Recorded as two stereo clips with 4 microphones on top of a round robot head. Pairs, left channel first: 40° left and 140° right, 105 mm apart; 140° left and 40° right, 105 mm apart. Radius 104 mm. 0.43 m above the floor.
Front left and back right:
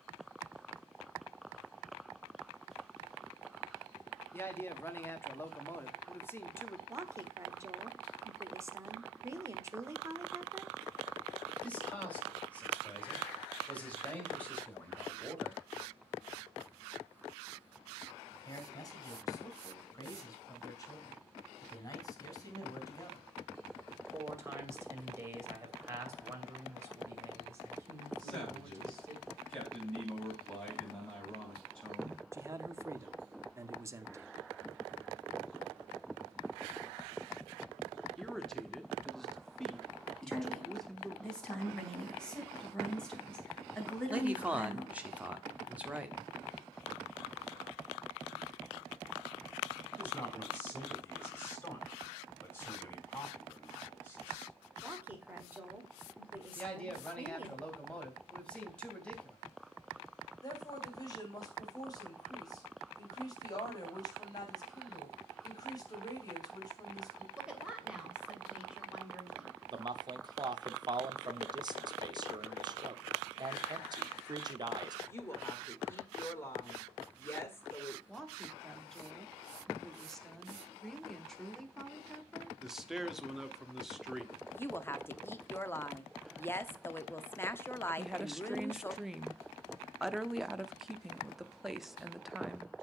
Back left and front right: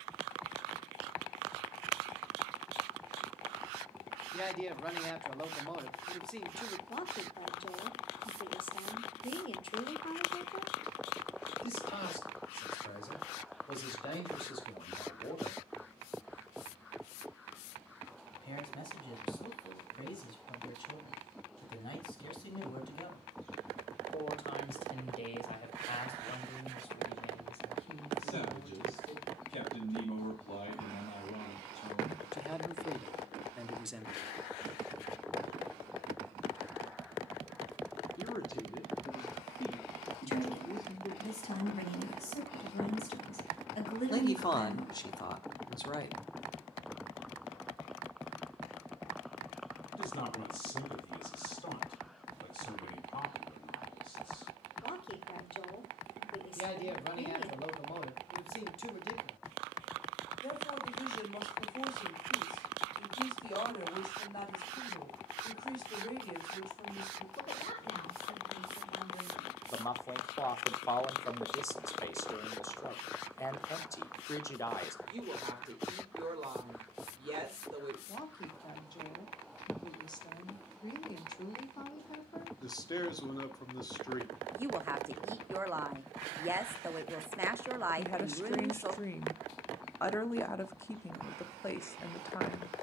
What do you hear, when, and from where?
4.3 s a man speaking: 65° left, 1.4 m
6.9 s a woman speaking: 160° left, 1.3 m
11.6 s a man speaking: 115° left, 4 m
18.3 s a man speaking: 100° left, 3 m
24.1 s a man speaking: 160° left, 2.5 m
28.2 s a man speaking: 120° left, 4.5 m
32.3 s a man speaking: 120° right, 0.9 m
38.2 s a man speaking: 125° left, 1.1 m
40.2 s a woman speaking: 125° left, 4 m
44.1 s a man speaking: 150° left, 1.4 m
49.9 s a man speaking: 110° left, 4 m
54.8 s a woman speaking: 150° left, 2 m
56.5 s a man speaking: 120° left, 3 m
60.4 s a woman speaking: 90° left, 3 m
67.4 s a woman speaking: 140° left, 3 m
69.7 s a man speaking: 170° right, 1.1 m
75.0 s a woman speaking: 10° right, 1.7 m
78.1 s a woman speaking: 125° left, 1.6 m
82.6 s a man speaking: 135° left, 1.3 m
84.5 s a woman speaking: straight ahead, 0.9 m
88.0 s a woman speaking: 140° left, 0.8 m